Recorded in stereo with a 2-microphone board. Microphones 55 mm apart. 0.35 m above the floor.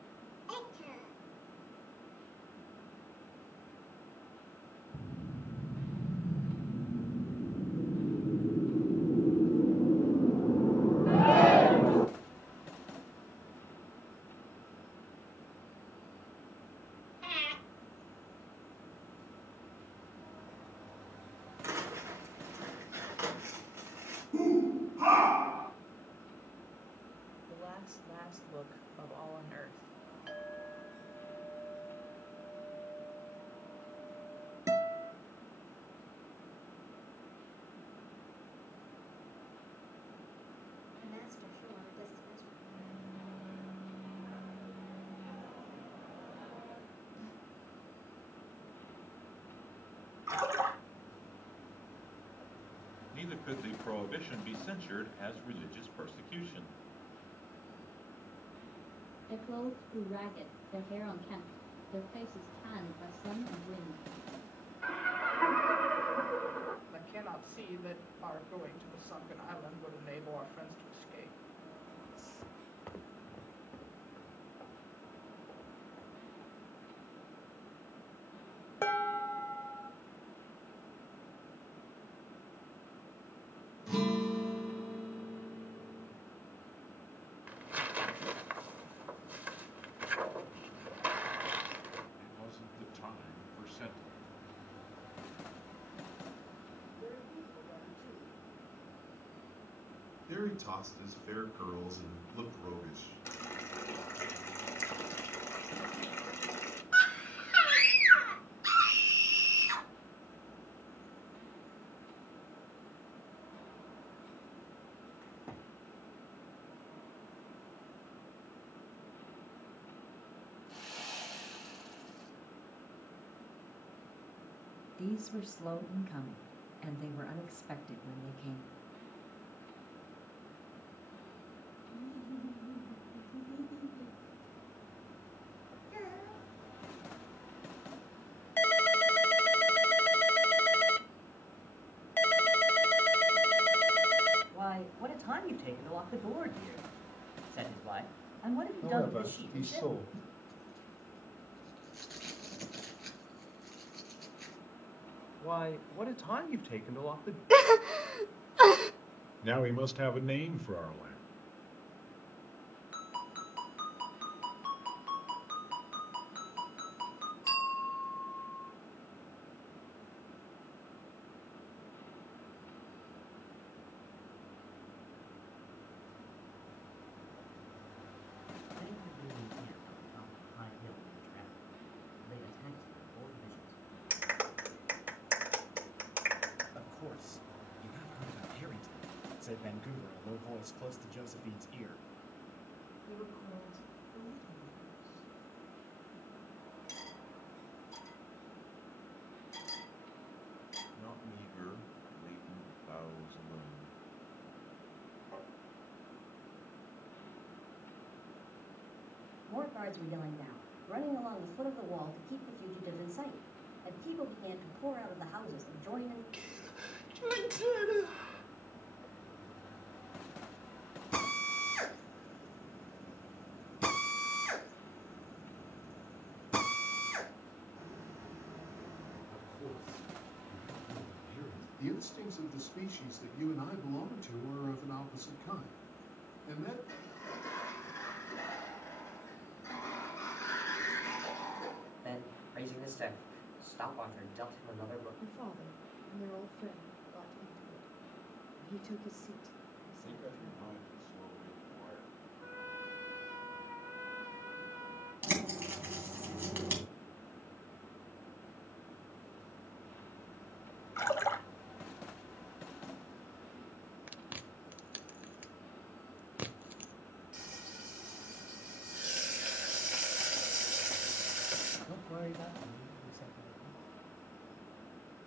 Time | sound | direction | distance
0.5 | a child speaking | 10° right (ahead or behind) | 1.0 m
4.9 | a whoosh | 80° left | 1.0 m
11.1 | a shout | 25° left (ahead or behind) | 6.5 m
17.2 | breathing | centre (ahead or behind) | 6.5 m
21.6 | footsteps | 60° right (ahead or behind) | 1.7 m
24.3 | a shout | 55° right (ahead or behind) | 3.5 m
27.5 | a woman speaking | 20° right (ahead or behind) | 1.2 m
30.3 | a clink | 10° right (ahead or behind) | 3 m
34.7 | a guitar | 75° right (ahead or behind) | 1.4 m
41.0 | a woman speaking | 70° right (ahead or behind) | 3 m
42.6 | a microwave | 10° right (ahead or behind) | 5.5 m
47.2 | a snare drum | 50° left (ahead or behind) | 4.5 m
50.3 | a splash | 70° right (ahead or behind) | 2.5 m
53.1 | a man speaking | 25° left (ahead or behind) | 1.7 m
59.3 | a woman speaking | 20° left (ahead or behind) | 6.5 m
64.8 | laughter | 20° left (ahead or behind) | 1.3 m
66.9 | a woman speaking | 25° right (ahead or behind) | 1.8 m
72.0 | footsteps | 20° right (ahead or behind) | 0.7 m
78.8 | dishes clattering | 50° left (ahead or behind) | 0.9 m
83.9 | a guitar | 10° right (ahead or behind) | 7 m
87.5 | tearing paper | 30° right (ahead or behind) | 0.7 m
92.2 | a man speaking | 5° right (ahead or behind) | 2 m
96.9 | a man speaking | 30° right (ahead or behind) | 4 m
100.3 | a man speaking | 65° right (ahead or behind) | 3.5 m
103.2 | a running tap | 55° left (ahead or behind) | 0.9 m
106.9 | a scream | 25° left (ahead or behind) | 1.9 m
108.6 | a scream | 75° right (ahead or behind) | 3.5 m
115.2 | a crack | 30° right (ahead or behind) | 6 m
120.7 | sawing | 5° left (ahead or behind) | 4.5 m
125.0 | a woman speaking | centre (ahead or behind) | 2 m
131.9 | laughter | 55° left (ahead or behind) | 1.9 m
135.9 | a child speaking | 35° left (ahead or behind) | 3 m
138.6 | a ringtone | 40° left (ahead or behind) | 0.5 m
144.5 | a man speaking | 45° right (ahead or behind) | 2 m
148.8 | a man speaking | 30° left (ahead or behind) | 1.8 m
150.1 | tape being pulled | centre (ahead or behind) | 5 m
155.4 | a man speaking | 35° left (ahead or behind) | 0.9 m
157.5 | a gasp | 15° right (ahead or behind) | 0.6 m
159.4 | a man speaking | 5° left (ahead or behind) | 0.8 m
162.9 | a ringtone | 25° right (ahead or behind) | 4.5 m
167.4 | a bell | 70° left (ahead or behind) | 2.5 m
178.8 | a man speaking | 50° left (ahead or behind) | 4.5 m
184.1 | a clap | 35° right (ahead or behind) | 1.4 m
186.8 | a man speaking | 5° right (ahead or behind) | 1.5 m
193.1 | a woman speaking | 70° left (ahead or behind) | 2.5 m
196.9 | cutlery clinking | 65° left (ahead or behind) | 3 m
200.9 | a man speaking | 40° left (ahead or behind) | 1.0 m
205.3 | tapping | 15° left (ahead or behind) | 5.5 m
209.5 | a woman speaking | 60° right (ahead or behind) | 2 m
216.3 | a sneeze | 20° right (ahead or behind) | 0.9 m
221.1 | a drill | 25° left (ahead or behind) | 3 m
227.8 | a hiss | 55° right (ahead or behind) | 5 m
229.3 | a man speaking | 45° left (ahead or behind) | 7 m
231.8 | a man speaking | 50° left (ahead or behind) | 3.5 m
236.9 | a sliding door | 55° left (ahead or behind) | 2 m
242.0 | a man speaking | 35° right (ahead or behind) | 3 m
245.2 | a woman speaking | 5° left (ahead or behind) | 1.2 m
250.0 | a man speaking | 5° left (ahead or behind) | 7.5 m
252.4 | a trumpet | 50° right (ahead or behind) | 5.5 m
255.2 | a bird | 40° right (ahead or behind) | 3 m
261.0 | a splash | 60° left (ahead or behind) | 0.6 m
264.1 | chewing | 35° right (ahead or behind) | 0.6 m
267.3 | frying | 20° right (ahead or behind) | 4 m
271.9 | a man speaking | 45° left (ahead or behind) | 1.4 m